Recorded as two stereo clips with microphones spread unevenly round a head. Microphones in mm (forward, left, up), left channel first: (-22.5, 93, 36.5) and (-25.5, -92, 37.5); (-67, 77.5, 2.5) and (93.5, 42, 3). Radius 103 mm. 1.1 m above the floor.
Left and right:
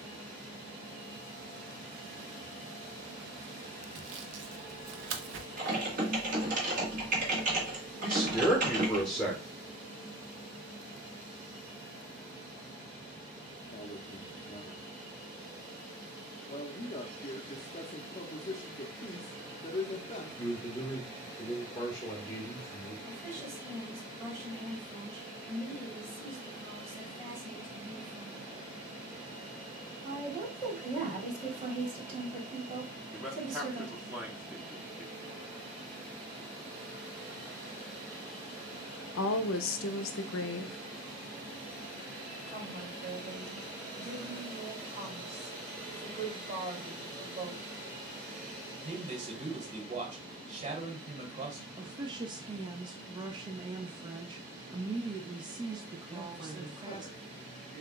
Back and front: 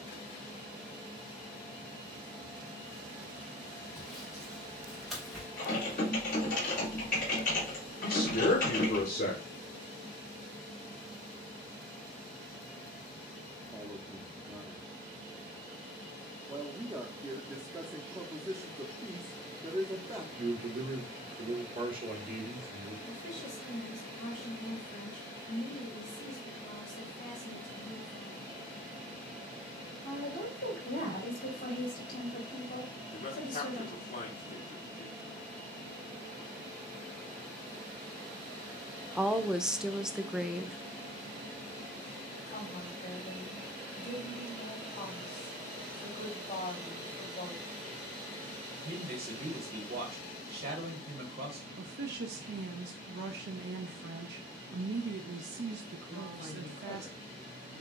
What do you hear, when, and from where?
4.0 s sawing: 105° right, 0.7 m
5.6 s typing on a keyboard: 140° right, 1.6 m
8.0 s a man speaking: 175° left, 1.2 m
13.7 s a man speaking: 50° left, 0.7 m
20.4 s a man speaking: 15° left, 1.4 m
23.1 s a woman speaking: 165° right, 2 m
30.0 s a woman speaking: 135° right, 2.5 m
33.1 s a man speaking: 170° right, 0.9 m
39.1 s a woman speaking: 75° left, 0.6 m
42.5 s a woman speaking: 140° right, 2.5 m
48.8 s a man speaking: 40° right, 1.5 m
51.8 s a woman speaking: 25° right, 0.5 m
56.1 s a man speaking: 155° right, 2.5 m